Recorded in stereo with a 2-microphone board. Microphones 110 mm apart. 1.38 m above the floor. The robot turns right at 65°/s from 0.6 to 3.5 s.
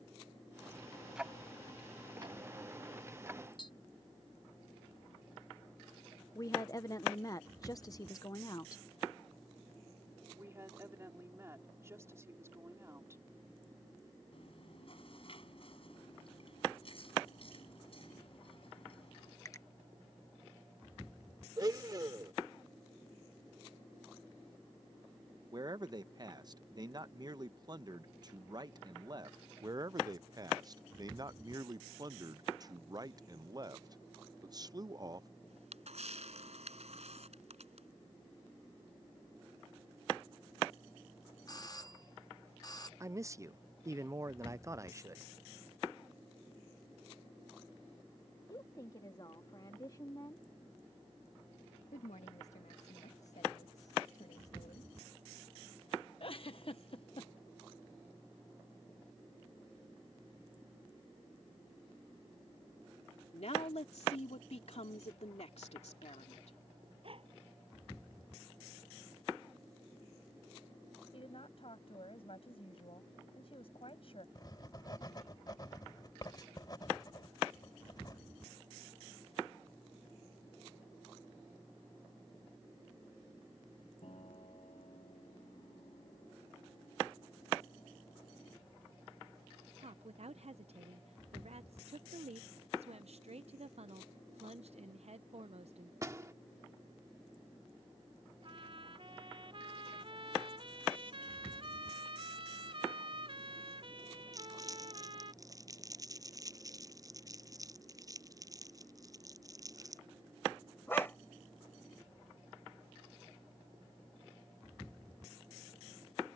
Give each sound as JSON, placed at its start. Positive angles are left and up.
{"t": 1.1, "sound": "ticking", "side_deg": -5}
{"t": 3.6, "sound": "tapping", "side_deg": 45}
{"t": 6.3, "sound": "a woman speaking", "side_deg": 30}
{"t": 10.3, "sound": "a woman speaking", "side_deg": -25}
{"t": 14.3, "sound": "chewing", "side_deg": 55}
{"t": 19.4, "sound": "a finger snap", "side_deg": 30}
{"t": 21.6, "sound": "a blender", "side_deg": -35}
{"t": 25.5, "sound": "a man speaking", "side_deg": -35}
{"t": 29.6, "sound": "a man speaking", "side_deg": -35}
{"t": 35.5, "sound": "a camera shutter", "side_deg": -70}
{"t": 41.5, "sound": "a doorbell", "side_deg": 35}
{"t": 43.0, "sound": "a man speaking", "side_deg": -25}
{"t": 48.5, "sound": "a woman speaking", "side_deg": 40}
{"t": 51.9, "sound": "a woman speaking", "side_deg": 85}
{"t": 56.2, "sound": "a giggle", "side_deg": 50}
{"t": 63.3, "sound": "a woman speaking", "side_deg": 70}
{"t": 67.0, "sound": "a dog barking", "side_deg": -55}
{"t": 71.1, "sound": "a woman speaking", "side_deg": 55}
{"t": 74.3, "sound": "writing", "side_deg": 35}
{"t": 84.0, "sound": "a piano", "side_deg": 60}
{"t": 89.8, "sound": "a woman speaking", "side_deg": -65}
{"t": 96.0, "sound": "a door slam", "side_deg": -25}
{"t": 98.4, "sound": "a trumpet", "side_deg": -50}
{"t": 104.3, "sound": "crumpling", "side_deg": -30}
{"t": 110.9, "sound": "a dog barking", "side_deg": 20}